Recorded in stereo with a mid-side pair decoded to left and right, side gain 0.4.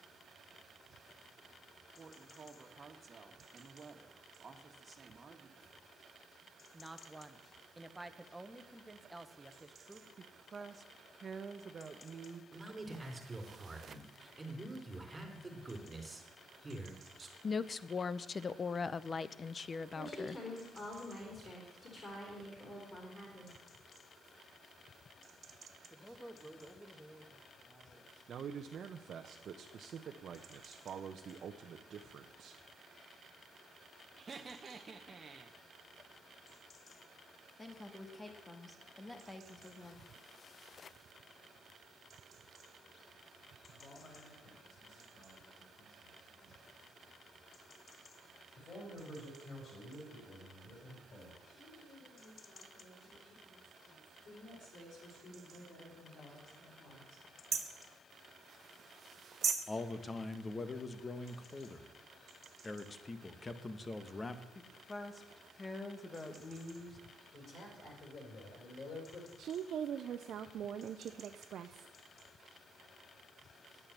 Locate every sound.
2.0 s a woman speaking: 40° right, 1.7 m
6.7 s a woman speaking: 10° right, 1.2 m
10.2 s a woman speaking: 40° right, 1.2 m
12.5 s a man speaking: 20° right, 3.5 m
17.4 s a woman speaking: 45° left, 0.6 m
19.9 s a woman speaking: 45° left, 3.5 m
25.9 s a man speaking: 10° left, 1.9 m
28.3 s a man speaking: 60° right, 0.8 m
34.2 s laughter: 30° right, 0.9 m
37.6 s a woman speaking: 30° left, 1.9 m
43.7 s a man speaking: 65° left, 6 m
48.6 s a man speaking: 50° left, 4.5 m
51.5 s a woman speaking: 70° left, 5.5 m
54.2 s a woman speaking: 70° left, 5.5 m
57.5 s hammering: 50° right, 1.6 m
59.7 s a man speaking: 35° left, 1.2 m
64.5 s a woman speaking: 30° left, 1.9 m
67.3 s a man speaking: 60° left, 5 m
69.4 s a woman speaking: 65° right, 0.6 m